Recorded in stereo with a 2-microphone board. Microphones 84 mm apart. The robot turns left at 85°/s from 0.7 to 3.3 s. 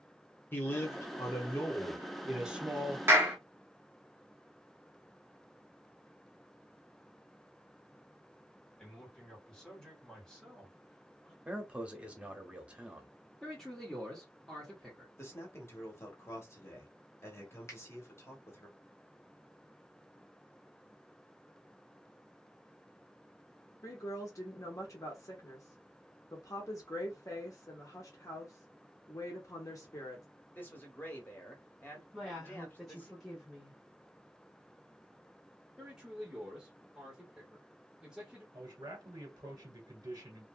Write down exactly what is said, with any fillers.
He lived on a knoll in a small In looking up the subject myself. Mariposa is not a real town. Very truly yours, Arthur Pickard. The snapping turtle felt cross today and had come to see if a talk with her Three girls didn't know much about sickness, but Papa's grave face and the hushed house weighed upon their spirits. This was a grave air, and May I hope that you forgive me. Very truly yours, Arthur Pickard. Executive. I was rapidly approaching the condition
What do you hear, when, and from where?
0.5 s a man speaking: 135° left, 0.9 m; by 3.0 s 60° right, 0.9 m
3.1 s a clap: 30° right (ahead or behind), 0.9 m; by 3.4 s 20° right (ahead or behind), 0.9 m
8.8 s a man speaking: 5° left (ahead or behind), 1.9 m
11.4 s a man speaking: 15° right (ahead or behind), 0.8 m
13.4 s a man speaking: 5° left (ahead or behind), 1.2 m
15.2 s a man speaking: 30° left (ahead or behind), 1.1 m
17.7 s a finger snap: 35° left (ahead or behind), 0.9 m
23.8 s a woman speaking: 40° left (ahead or behind), 0.8 m
30.5 s a man speaking: 20° left (ahead or behind), 1.0 m
32.1 s a woman speaking: centre (ahead or behind), 1.1 m
35.8 s a man speaking: 10° right (ahead or behind), 1.0 m
38.5 s a man speaking: 50° right (ahead or behind), 1.8 m